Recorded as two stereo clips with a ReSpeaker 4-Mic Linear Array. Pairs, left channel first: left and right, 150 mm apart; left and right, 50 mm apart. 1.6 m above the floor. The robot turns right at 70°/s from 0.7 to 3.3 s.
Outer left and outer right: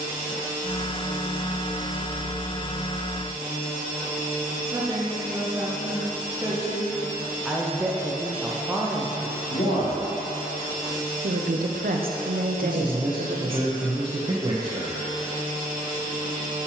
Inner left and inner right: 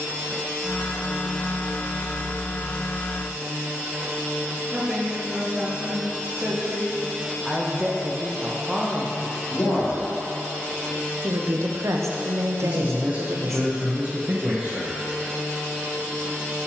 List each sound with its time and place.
4.7 s a woman speaking: 20° right (ahead or behind), 1.2 m
7.5 s a woman speaking: 5° right (ahead or behind), 0.7 m
9.5 s a man speaking: 55° left (ahead or behind), 2.5 m
11.2 s a woman speaking: 75° right (ahead or behind), 0.8 m
12.6 s a man speaking: 30° right (ahead or behind), 0.9 m